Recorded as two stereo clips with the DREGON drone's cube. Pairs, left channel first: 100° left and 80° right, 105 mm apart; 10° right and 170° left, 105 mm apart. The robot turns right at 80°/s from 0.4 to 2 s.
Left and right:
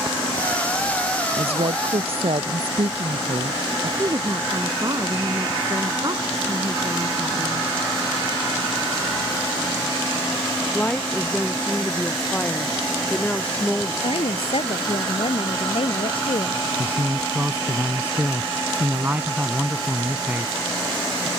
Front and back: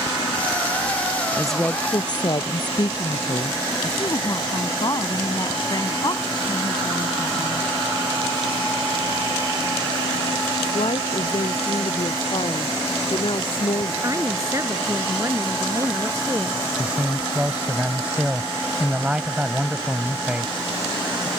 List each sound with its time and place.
1.4 s a woman speaking: 110° right; by 3.9 s 55° right
4.0 s a woman speaking: 45° right
10.7 s a woman speaking: 25° left
14.0 s a woman speaking: 110° left
16.8 s a man speaking: 125° right